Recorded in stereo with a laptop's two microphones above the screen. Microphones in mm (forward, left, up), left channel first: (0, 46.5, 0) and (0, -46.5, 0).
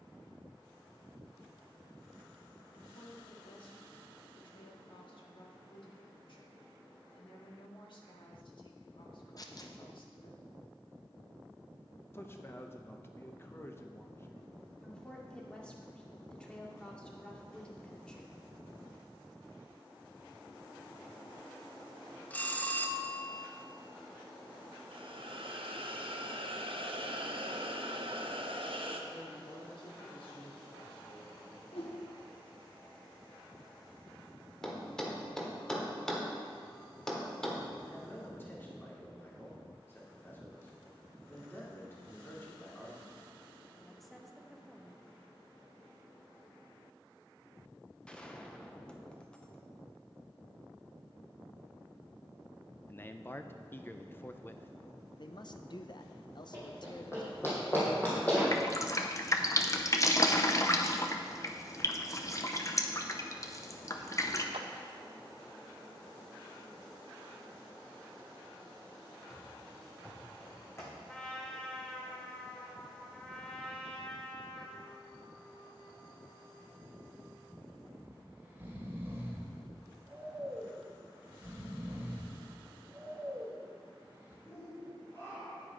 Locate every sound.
2.7 s a woman speaking: 60° left (ahead or behind), 1.7 m
9.4 s tearing paper: 40° left (ahead or behind), 0.6 m
12.1 s a man speaking: 25° left (ahead or behind), 0.6 m
14.8 s a woman speaking: 10° left (ahead or behind), 2 m
22.3 s a bell: 20° left (ahead or behind), 0.9 m
24.9 s a hiss: 70° right (ahead or behind), 0.8 m
29.1 s a man speaking: 80° left, 4 m
31.7 s a whoosh: 70° left (ahead or behind), 1.6 m
34.6 s a thud: 5° left (ahead or behind), 1.5 m
37.8 s a man speaking: 25° left (ahead or behind), 2.5 m
43.8 s a woman speaking: centre (ahead or behind), 0.7 m
48.1 s a gunshot: 10° left (ahead or behind), 0.6 m
52.9 s a man speaking: 25° left (ahead or behind), 0.6 m
55.2 s a man speaking: 50° left (ahead or behind), 0.5 m
56.5 s running footsteps: 30° left (ahead or behind), 3.5 m; by 58.4 s 15° left (ahead or behind), 2.5 m
58.5 s dripping: 35° left (ahead or behind), 0.6 m
64.5 s a clap: 65° right (ahead or behind), 0.5 m
69.3 s running footsteps: 5° right (ahead or behind), 2 m; by 71.0 s 30° left (ahead or behind), 3.5 m
71.1 s a trumpet: 10° left (ahead or behind), 1.4 m
78.0 s snoring: 25° right (ahead or behind), 2 m
84.5 s a shout: 30° left (ahead or behind), 3.5 m